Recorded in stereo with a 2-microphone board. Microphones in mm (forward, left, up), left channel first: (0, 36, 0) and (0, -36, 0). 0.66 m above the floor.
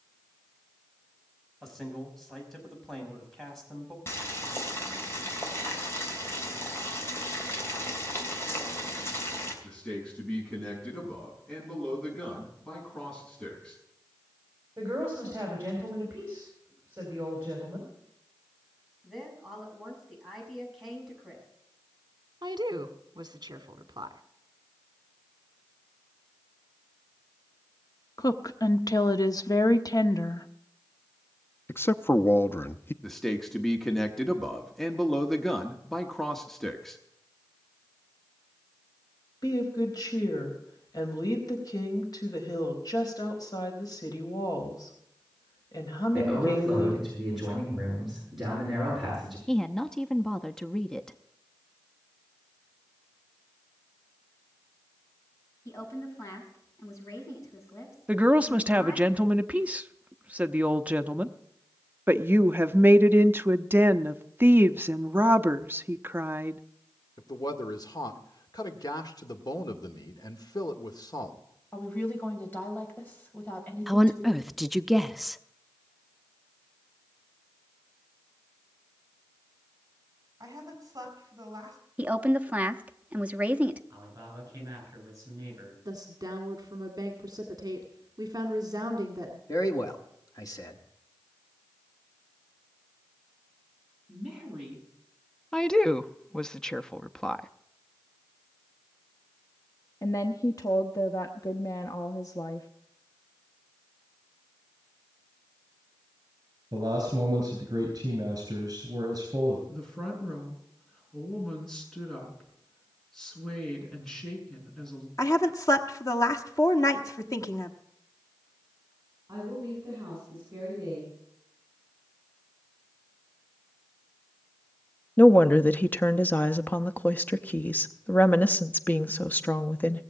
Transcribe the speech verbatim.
A single, slight tip of the plane would have cast them both. The stakes to be connected above and below the gun by crossed sticks. "The girls must have a gentlemanly peace," said the old gentleman. Then all at once the idea came to Chris. "I do," was the cheerful reply. "Cook until it is very tender." Except for Waldron, the stakes to be connected above and below the gun by crossed sticks. "Be of good cheer, and lead the king to the hill just outside the city walls. And hum it." They overflowed into the adjoining rooms, down the narrow passage. He had not even bothered to read it. He opened the flask and was raising it to his lips. "The girls must have a gentleman apiece," said the old gentleman. "But you have made it into a den of thieves and robbers," he cried. "If the weather is hot, cut a gash to the bone of the meat and fill it with salt." "Are we really going to die like this, without anything?" "How on earth did you guess?" "I haven't slept for the last..." He opened the flask and was raising it. Alibaba came after with some neighbors. "Thus downward from a bank precipitate, we found resounding that..." "Very well," I said. "Mary?" "I do," was the cheerful reply. And then he told the, that good man all his life. The last moments of the great tea masters were as full of... In the front row, a woman stood up, swayed and shaken as a... "I haven't slept for the last four nights for thinking of..." "I will leave the house this very day." No wonder that he turned his eyes upon the cloister keys, the reminiscence being so strong within him.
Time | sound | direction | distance
1.6 | a man speaking | 5° left (ahead or behind) | 5 m
4.1 | boiling | 30° left (ahead or behind) | 3 m
9.6 | a man speaking | 5° left (ahead or behind) | 6 m
14.8 | a woman speaking | 30° right (ahead or behind) | 4 m
19.0 | a woman speaking | centre (ahead or behind) | 6 m
22.4 | a woman speaking | 60° right (ahead or behind) | 1.5 m
28.2 | a woman speaking | 50° left (ahead or behind) | 0.9 m
31.7 | a man speaking | 30° left (ahead or behind) | 0.6 m
33.0 | a man speaking | 5° left (ahead or behind) | 1.0 m
39.4 | a woman speaking | 55° left (ahead or behind) | 4.5 m
46.1 | a man speaking | 5° right (ahead or behind) | 9 m
49.5 | a woman speaking | 10° left (ahead or behind) | 0.6 m
55.6 | a woman speaking | 40° left (ahead or behind) | 6 m
58.1 | a woman speaking | 15° right (ahead or behind) | 0.6 m
62.1 | a woman speaking | 25° right (ahead or behind) | 0.6 m
67.2 | a man speaking | 60° left (ahead or behind) | 1.5 m
71.7 | a woman speaking | 20° left (ahead or behind) | 3.5 m
73.9 | a woman speaking | centre (ahead or behind) | 0.5 m
80.4 | a woman speaking | 45° right (ahead or behind) | 4 m
82.0 | a woman speaking | 15° right (ahead or behind) | 0.9 m
83.9 | a man speaking | 40° right (ahead or behind) | 9.5 m
85.8 | a woman speaking | 55° right (ahead or behind) | 1.8 m
89.5 | a man speaking | 50° left (ahead or behind) | 1.7 m
94.1 | a woman speaking | 10° right (ahead or behind) | 6 m
95.5 | a woman speaking | 10° left (ahead or behind) | 0.5 m
100.0 | a woman speaking | 45° left (ahead or behind) | 0.9 m
106.7 | a man speaking | 55° right (ahead or behind) | 3.5 m
109.7 | a woman speaking | 5° left (ahead or behind) | 6.5 m
115.2 | a woman speaking | 45° left (ahead or behind) | 1.3 m
119.3 | a woman speaking | 35° right (ahead or behind) | 7 m
125.2 | a woman speaking | 25° left (ahead or behind) | 0.7 m